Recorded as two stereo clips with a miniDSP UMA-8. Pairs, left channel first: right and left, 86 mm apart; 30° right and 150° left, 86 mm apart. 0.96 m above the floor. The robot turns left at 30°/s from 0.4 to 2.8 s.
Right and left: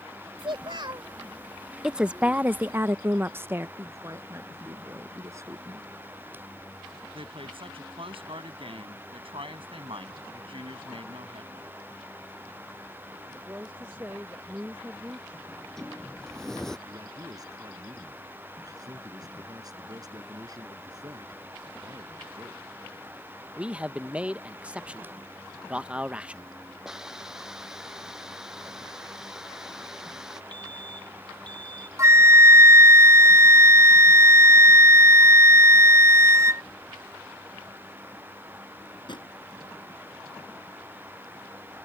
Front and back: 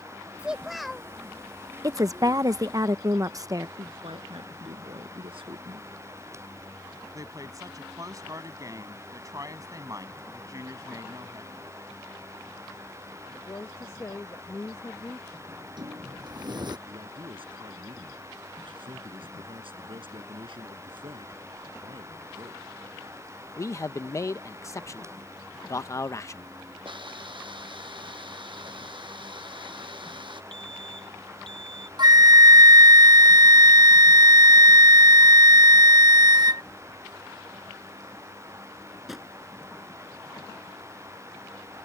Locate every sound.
0.4 s a child speaking: 75° left; by 1.1 s 50° left
1.8 s a woman speaking: 170° left; by 3.7 s 140° left
3.8 s a woman speaking: 145° left
7.1 s a woman speaking: 100° left
13.3 s a woman speaking: 25° left
15.5 s a sliding door: 175° right
16.9 s a man speaking: 135° left
23.6 s a man speaking: 15° left
26.9 s a hiss: 175° left
30.5 s a fire alarm: 125° left
32.0 s a flute: 135° left
38.9 s a drawer: 120° right